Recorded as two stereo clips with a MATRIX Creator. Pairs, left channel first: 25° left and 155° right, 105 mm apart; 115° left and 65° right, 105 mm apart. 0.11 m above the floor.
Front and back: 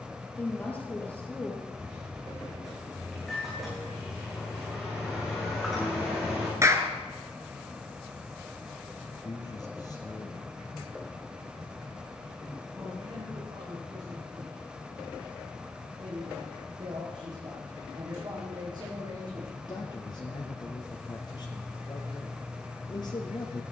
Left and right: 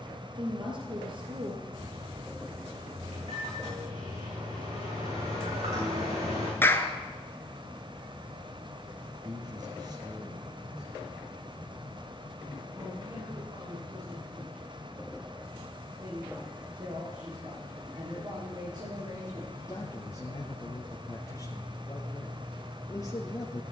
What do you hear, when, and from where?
0.4 s a woman speaking: 50° right, 2.5 m
1.7 s a microwave: 65° right, 6 m
6.6 s a clap: 165° left, 1.2 m
9.2 s a man speaking: 25° right, 3.5 m
12.8 s a man speaking: 115° right, 8 m
16.0 s a woman speaking: 115° right, 7 m
19.6 s a man speaking: 60° left, 2 m